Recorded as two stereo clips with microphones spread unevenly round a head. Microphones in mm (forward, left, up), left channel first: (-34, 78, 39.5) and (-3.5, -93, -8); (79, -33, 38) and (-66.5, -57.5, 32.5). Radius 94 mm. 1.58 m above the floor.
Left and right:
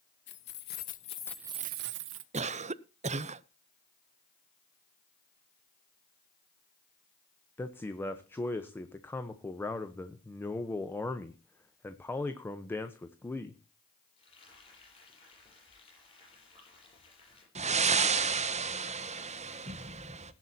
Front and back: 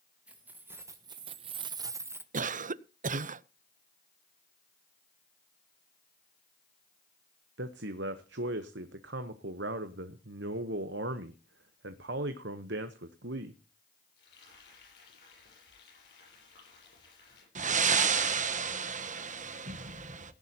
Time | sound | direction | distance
0.3 | keys jangling | 105° left | 1.6 m
2.3 | a cough | 135° right | 0.7 m
7.6 | a man speaking | 175° left | 0.9 m
14.2 | frying | 40° left | 7.5 m
17.6 | breathing | 140° right | 1.0 m